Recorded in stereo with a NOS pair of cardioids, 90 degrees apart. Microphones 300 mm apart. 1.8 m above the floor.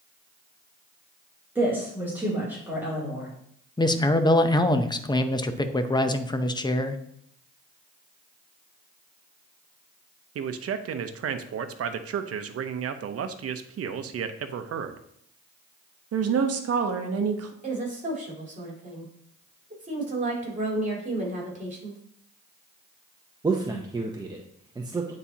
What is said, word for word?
Miss Arabella Allen, exclaimed Mister Pickwick, rising from his chair. He was checked in his transports by the churches ringing out the lustiest peals he had ever heard. There's no scholar in any... It is a sociable sort of thing. It seems to like to grow near human habitations. Wolfland, he repeated, and slipped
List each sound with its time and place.
1.6 s a woman speaking: 5° right, 3 m
3.8 s a man speaking: 15° left, 0.7 m
10.3 s a man speaking: 50° right, 0.8 m
16.1 s a woman speaking: 55° right, 1.1 m
17.6 s a woman speaking: 25° right, 4 m
23.4 s a man speaking: 15° right, 0.8 m